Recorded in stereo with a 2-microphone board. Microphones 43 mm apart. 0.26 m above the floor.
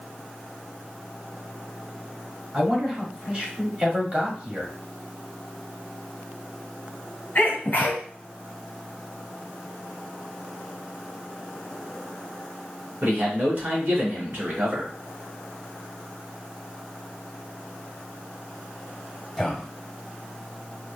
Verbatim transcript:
I wonder how fresh fruit ever got here. But he had no time given him to recover. Come.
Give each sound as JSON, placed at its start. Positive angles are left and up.
{"t": 2.5, "sound": "a man speaking", "side_deg": -30, "distance_m": 1.5}
{"t": 7.3, "sound": "a sneeze", "side_deg": 45, "distance_m": 1.7}
{"t": 13.0, "sound": "a man speaking", "side_deg": -55, "distance_m": 2.5}
{"t": 19.4, "sound": "a man speaking", "side_deg": 10, "distance_m": 1.2}